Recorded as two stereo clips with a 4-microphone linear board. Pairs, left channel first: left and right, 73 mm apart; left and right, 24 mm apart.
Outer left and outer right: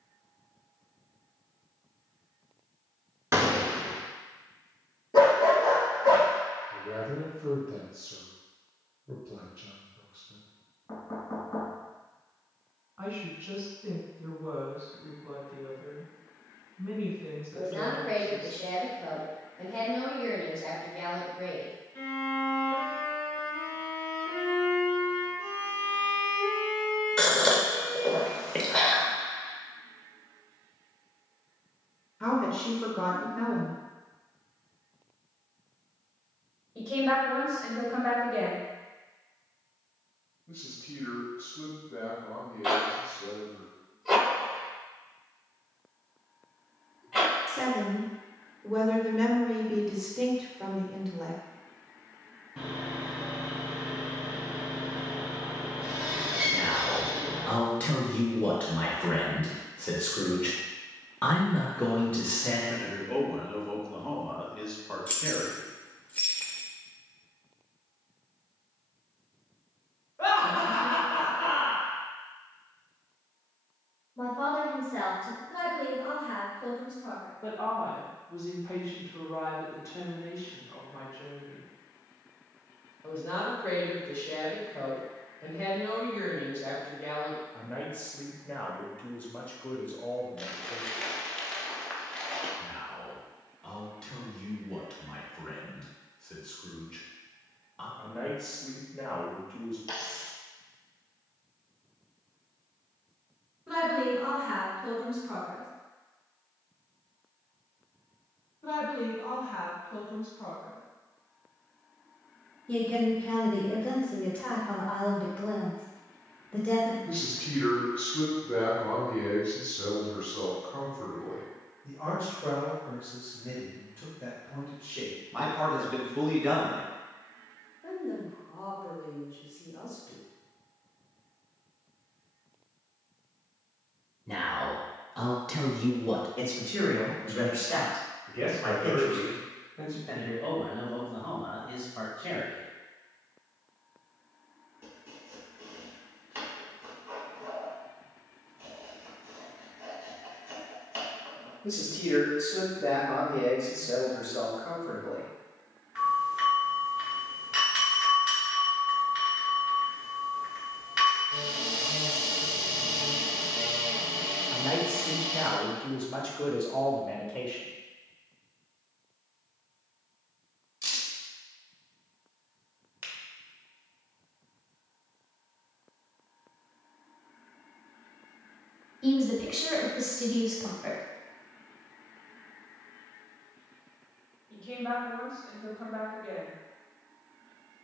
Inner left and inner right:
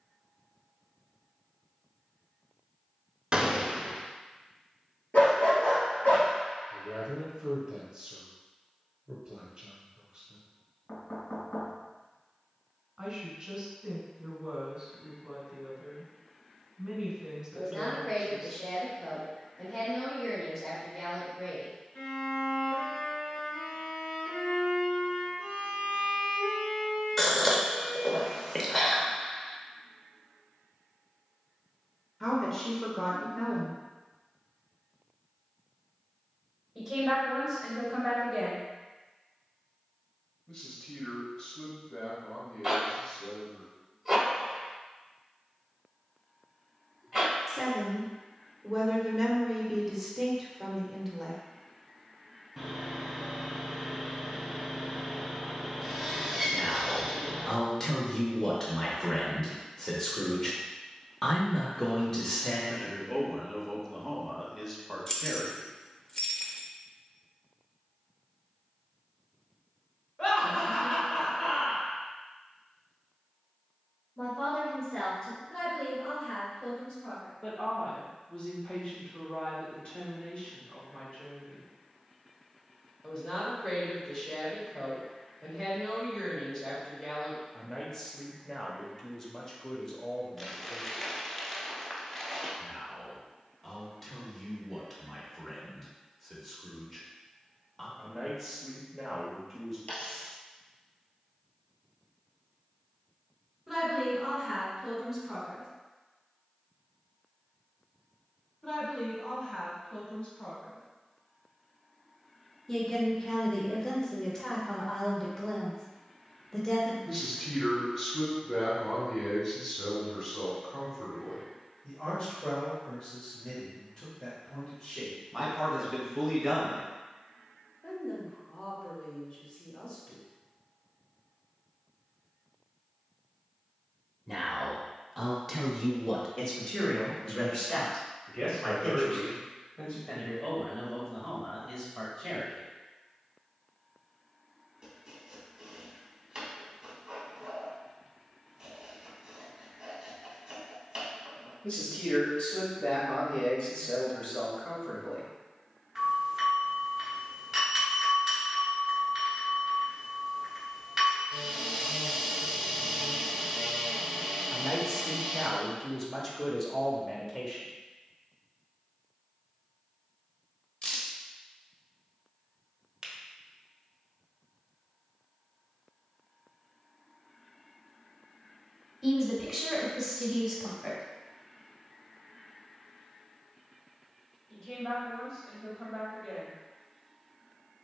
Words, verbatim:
"I'd rather avert that, sir," replied John Buxton. "I should just think there was," replied the other. "Many things that was not afraid exist. Of the shattered coat, and had no yearnings after gallant grave. How had she forgotten Ellen? "He came back once, and he'll come back again." Missus Teeter slipped back on the eggs and said her seven. Whether the memory be distinct from the intellect. "Now, I'll tell you what, my friend," said Scrooge. "I'm not going to stand..." Senator Owen of Oklahoma is parked carry. My father himself took... But I believe I'll have Pilgrim's Progress. But I was impatient to arrive at the termination of my journey. I was not afraid of the shattered coat, and had no yearnings after gallant... A night's sleep now would do as much good as all the medication. "Now, I'll tell you what, my friend," said Scrooge. "A night's sleep now would do as..." But I believe I'll have Pilgrim's Progress. But I believe I'll have Pilgrim's Progress. He again recounted the events of the attack on the island of Glens. The death of... Missus Teeter slipped back on the eggs and settled herself comfortably. The arched brow of Ursus knitted and took that pointed shape. "My part has been fully done." "And then properly you should see us do." "Now, I'll tell you what..." Its material is rather stout. The guests are very interesting. Senator Owen of Oklahoma is parked carry. Missus Teeter slipped back on the eggs and settled herself comfortably. A night's sleep now would do as much good as all the medication. He was the picture of fastidious comfort. "He came back once, and he'll come back again."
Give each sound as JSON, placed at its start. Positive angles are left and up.
{"t": 3.3, "sound": "a gunshot", "side_deg": -40, "distance_m": 0.7}
{"t": 5.1, "sound": "a dog barking", "side_deg": 85, "distance_m": 1.9}
{"t": 6.7, "sound": "a man speaking", "side_deg": -15, "distance_m": 1.0}
{"t": 10.9, "sound": "knocking", "side_deg": 50, "distance_m": 1.9}
{"t": 13.0, "sound": "a woman speaking", "side_deg": -20, "distance_m": 1.7}
{"t": 17.6, "sound": "a woman speaking", "side_deg": 10, "distance_m": 1.1}
{"t": 21.9, "sound": "a violin", "side_deg": 35, "distance_m": 1.3}
{"t": 27.2, "sound": "a gasp", "side_deg": 10, "distance_m": 0.7}
{"t": 32.2, "sound": "a woman speaking", "side_deg": 10, "distance_m": 0.8}
{"t": 36.8, "sound": "a woman speaking", "side_deg": 0, "distance_m": 1.7}
{"t": 40.5, "sound": "a man speaking", "side_deg": 30, "distance_m": 1.4}
{"t": 42.6, "sound": "a zipper", "side_deg": -5, "distance_m": 1.1}
{"t": 47.5, "sound": "a woman speaking", "side_deg": -5, "distance_m": 0.9}
{"t": 52.6, "sound": "sawing", "side_deg": -10, "distance_m": 1.5}
{"t": 56.5, "sound": "a man speaking", "side_deg": 20, "distance_m": 0.8}
{"t": 62.7, "sound": "a man speaking", "side_deg": 10, "distance_m": 0.9}
{"t": 65.1, "sound": "keys jangling", "side_deg": 20, "distance_m": 0.6}
{"t": 70.2, "sound": "laughter", "side_deg": 35, "distance_m": 1.8}
{"t": 74.2, "sound": "a woman speaking", "side_deg": 35, "distance_m": 1.3}
{"t": 75.5, "sound": "a woman speaking", "side_deg": 45, "distance_m": 1.3}
{"t": 77.4, "sound": "a woman speaking", "side_deg": 45, "distance_m": 1.5}
{"t": 83.0, "sound": "a woman speaking", "side_deg": 25, "distance_m": 1.6}
{"t": 87.5, "sound": "a man speaking", "side_deg": 20, "distance_m": 0.9}
{"t": 90.4, "sound": "crumpling", "side_deg": 15, "distance_m": 1.0}
{"t": 92.6, "sound": "a man speaking", "side_deg": 10, "distance_m": 1.1}
{"t": 98.0, "sound": "a man speaking", "side_deg": 10, "distance_m": 1.0}
{"t": 99.9, "sound": "a dropped coin", "side_deg": 70, "distance_m": 1.3}
{"t": 103.7, "sound": "a woman speaking", "side_deg": -10, "distance_m": 1.7}
{"t": 108.6, "sound": "a woman speaking", "side_deg": 45, "distance_m": 1.8}
{"t": 112.7, "sound": "a woman speaking", "side_deg": 20, "distance_m": 1.0}
{"t": 117.0, "sound": "a man speaking", "side_deg": 20, "distance_m": 1.9}
{"t": 121.8, "sound": "a man speaking", "side_deg": 30, "distance_m": 1.4}
{"t": 125.3, "sound": "a man speaking", "side_deg": -10, "distance_m": 1.6}
{"t": 127.8, "sound": "a woman speaking", "side_deg": 45, "distance_m": 1.5}
{"t": 134.3, "sound": "a man speaking", "side_deg": 5, "distance_m": 1.0}
{"t": 136.4, "sound": "a man speaking", "side_deg": 30, "distance_m": 1.6}
{"t": 138.3, "sound": "a man speaking", "side_deg": 50, "distance_m": 1.8}
{"t": 140.1, "sound": "a man speaking", "side_deg": 20, "distance_m": 1.5}
{"t": 144.8, "sound": "chopping", "side_deg": -25, "distance_m": 1.2}
{"t": 151.6, "sound": "a man speaking", "side_deg": 45, "distance_m": 1.4}
{"t": 155.9, "sound": "a doorbell", "side_deg": -10, "distance_m": 1.8}
{"t": 161.3, "sound": "a cupboard door", "side_deg": -20, "distance_m": 1.3}
{"t": 164.5, "sound": "a man speaking", "side_deg": 15, "distance_m": 0.9}
{"t": 170.8, "sound": "a crack", "side_deg": 40, "distance_m": 1.1}
{"t": 173.0, "sound": "a finger snap", "side_deg": -30, "distance_m": 0.9}
{"t": 179.0, "sound": "a woman speaking", "side_deg": -5, "distance_m": 1.4}
{"t": 184.5, "sound": "a woman speaking", "side_deg": 15, "distance_m": 1.7}